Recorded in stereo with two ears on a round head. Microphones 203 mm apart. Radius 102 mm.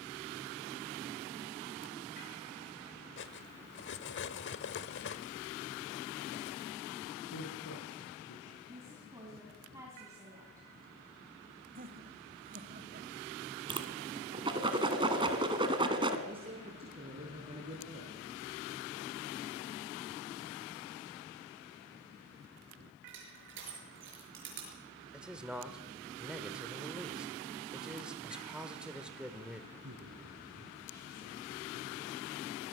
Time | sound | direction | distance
3.2 | cutlery clinking | 50° left (ahead or behind) | 1.0 m
7.3 | a man speaking | 70° left (ahead or behind) | 6 m
8.7 | a woman speaking | 15° right (ahead or behind) | 4 m
11.8 | laughter | 40° right (ahead or behind) | 1.8 m
13.7 | a whoosh | 25° right (ahead or behind) | 1.5 m
16.3 | a man speaking | 25° right (ahead or behind) | 4.5 m
23.1 | crushing | 55° right (ahead or behind) | 7 m
25.1 | a man speaking | 5° right (ahead or behind) | 1.6 m
29.7 | a woman speaking | 80° right | 6.5 m